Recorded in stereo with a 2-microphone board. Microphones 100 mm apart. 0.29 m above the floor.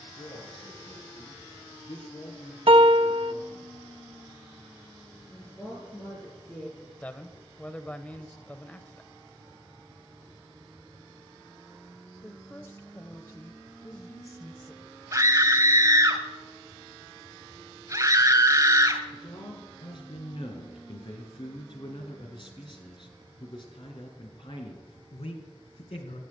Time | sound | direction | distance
0.2 | a man speaking | 70° left (ahead or behind) | 5.5 m
2.7 | a piano | 60° right (ahead or behind) | 0.5 m
5.3 | a woman speaking | 20° left (ahead or behind) | 3.5 m
7.0 | a man speaking | 15° left (ahead or behind) | 1.0 m
12.2 | a woman speaking | 25° left (ahead or behind) | 0.9 m
15.1 | a scream | 30° right (ahead or behind) | 2 m
19.1 | a man speaking | 50° left (ahead or behind) | 4 m
25.1 | a man speaking | 70° left (ahead or behind) | 3 m